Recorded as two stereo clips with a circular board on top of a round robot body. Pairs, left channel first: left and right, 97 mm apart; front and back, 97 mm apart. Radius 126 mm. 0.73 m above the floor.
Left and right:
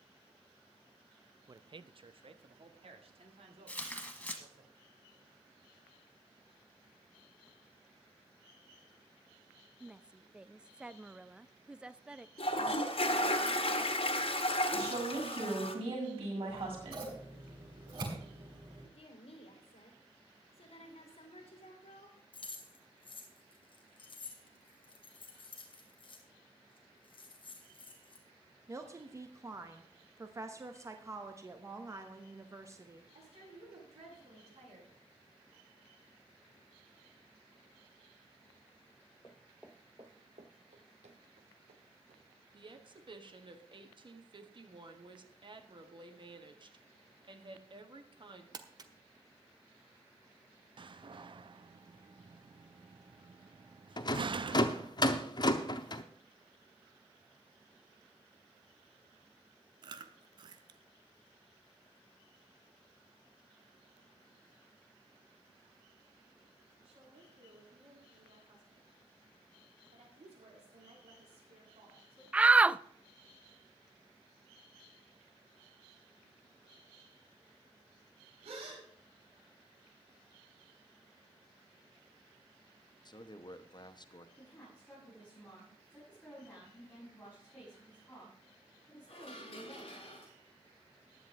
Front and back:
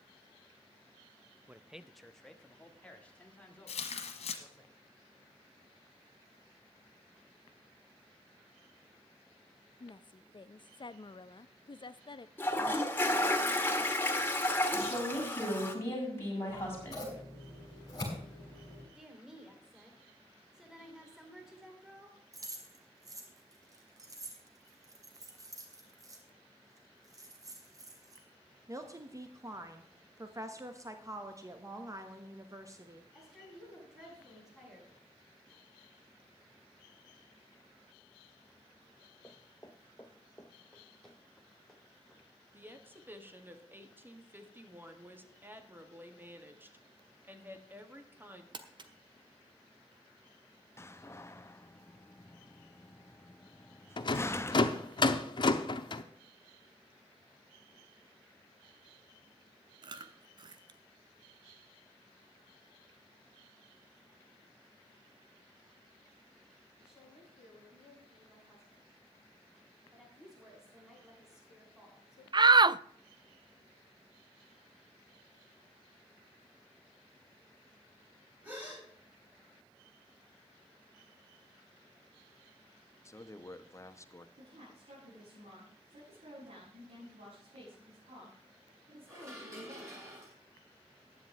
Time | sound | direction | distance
1.5 | a man speaking | 120° right | 0.6 m
3.7 | tearing paper | 15° left | 1.3 m
9.8 | a woman speaking | 10° right | 0.6 m
12.4 | a toilet flushing | 70° left | 1.7 m
14.8 | a woman speaking | 65° right | 7.5 m
16.5 | scissors | 55° right | 6 m
18.9 | a woman speaking | 95° left | 3.5 m
22.3 | keys jangling | 125° left | 2 m
28.7 | a woman speaking | 135° right | 1.3 m
33.1 | a woman speaking | 95° right | 7 m
39.2 | footsteps | 55° left | 0.7 m
42.5 | a woman speaking | 115° right | 1.9 m
48.5 | crumpling | 140° right | 1.0 m
50.8 | a door slam | 60° right | 0.8 m
54.0 | a rattle | 45° left | 0.8 m
59.8 | chewing | 135° right | 0.6 m
66.8 | a woman speaking | 95° right | 8 m
72.3 | a shout | 165° right | 0.5 m
78.4 | a gasp | 110° right | 9 m
83.0 | a man speaking | 55° left | 1.1 m
84.4 | a woman speaking | 165° left | 6 m
89.1 | dishes clattering | 120° left | 5.5 m